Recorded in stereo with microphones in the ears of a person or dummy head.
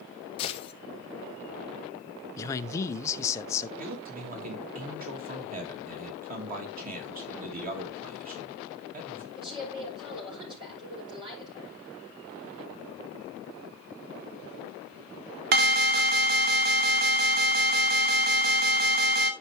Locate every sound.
0.4 s a gunshot: 30° left (ahead or behind), 0.9 m
2.4 s a man speaking: 20° left (ahead or behind), 0.6 m
3.8 s a man speaking: 45° right (ahead or behind), 1.7 m
9.4 s a woman speaking: 25° right (ahead or behind), 4.5 m
15.5 s an alarm: 50° right (ahead or behind), 1.0 m